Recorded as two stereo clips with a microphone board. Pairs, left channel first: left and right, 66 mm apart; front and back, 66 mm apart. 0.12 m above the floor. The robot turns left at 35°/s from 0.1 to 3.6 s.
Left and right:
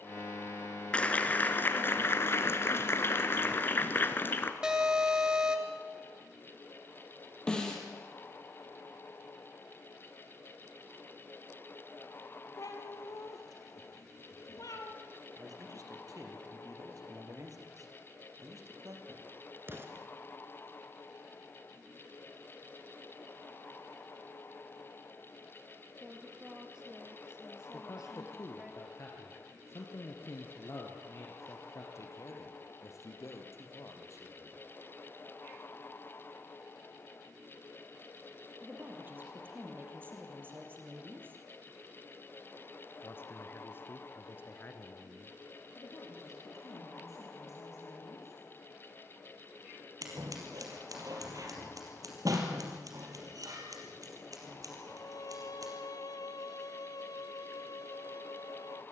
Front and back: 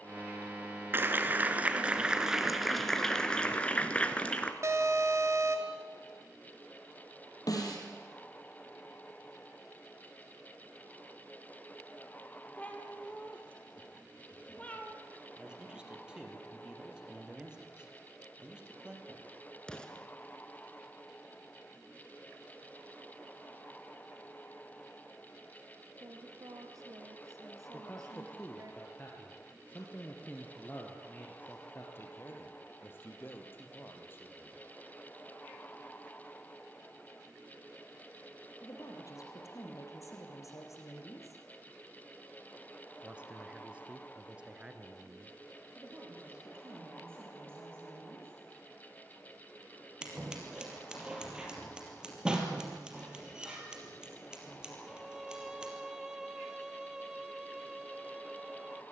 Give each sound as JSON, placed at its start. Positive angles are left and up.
{"t": 0.9, "sound": "a clap", "azimuth_deg": 150, "distance_m": 1.5}
{"t": 4.6, "sound": "an alarm", "azimuth_deg": -165, "distance_m": 2.0}
{"t": 7.5, "sound": "a snare drum", "azimuth_deg": 15, "distance_m": 4.0}
{"t": 12.6, "sound": "a cat meowing", "azimuth_deg": 65, "distance_m": 2.0}
{"t": 15.4, "sound": "a man speaking", "azimuth_deg": -105, "distance_m": 3.5}
{"t": 19.7, "sound": "an explosion", "azimuth_deg": -70, "distance_m": 1.7}
{"t": 26.0, "sound": "a woman speaking", "azimuth_deg": -165, "distance_m": 2.5}
{"t": 27.7, "sound": "a man speaking", "azimuth_deg": 55, "distance_m": 2.0}
{"t": 31.9, "sound": "a man speaking", "azimuth_deg": 55, "distance_m": 3.0}
{"t": 38.6, "sound": "a woman speaking", "azimuth_deg": -35, "distance_m": 4.0}
{"t": 43.0, "sound": "a man speaking", "azimuth_deg": 120, "distance_m": 1.4}
{"t": 45.8, "sound": "a woman speaking", "azimuth_deg": 125, "distance_m": 6.0}
{"t": 50.0, "sound": "scissors", "azimuth_deg": -105, "distance_m": 3.5}
{"t": 54.8, "sound": "a violin", "azimuth_deg": 100, "distance_m": 0.8}